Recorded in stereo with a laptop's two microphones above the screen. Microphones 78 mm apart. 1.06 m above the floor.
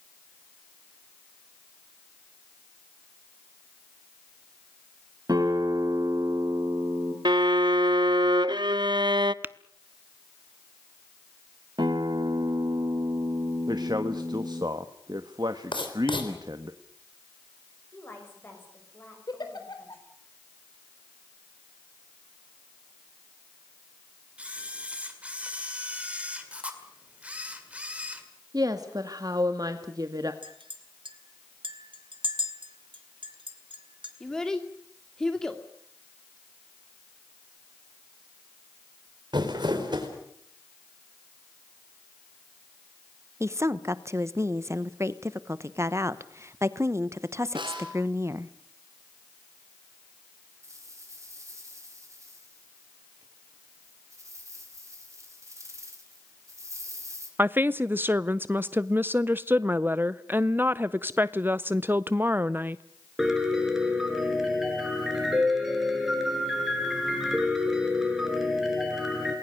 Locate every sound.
5.3 s a guitar: 50° right (ahead or behind), 3.5 m
7.2 s a violin: 65° right (ahead or behind), 0.6 m
9.4 s tapping: 25° right (ahead or behind), 0.6 m
11.8 s a guitar: 60° right (ahead or behind), 0.8 m
13.7 s a man speaking: 55° right (ahead or behind), 1.4 m
15.7 s writing: 85° left, 3.5 m
17.9 s a woman speaking: 25° left (ahead or behind), 5.5 m
19.3 s a giggle: 60° left (ahead or behind), 4 m
24.4 s a camera shutter: 15° right (ahead or behind), 2 m
28.5 s a woman speaking: 50° right (ahead or behind), 1.9 m
30.4 s a clink: 85° right, 2 m
34.2 s a child speaking: 5° left (ahead or behind), 2 m
39.3 s crumpling: 65° right (ahead or behind), 4.5 m
43.4 s a woman speaking: 35° right (ahead or behind), 1.0 m
47.5 s a snare drum: 80° right, 4.5 m
50.6 s a rattle: 40° right (ahead or behind), 5 m
57.4 s a woman speaking: 25° right (ahead or behind), 0.5 m
63.2 s a piano: 5° right (ahead or behind), 3.5 m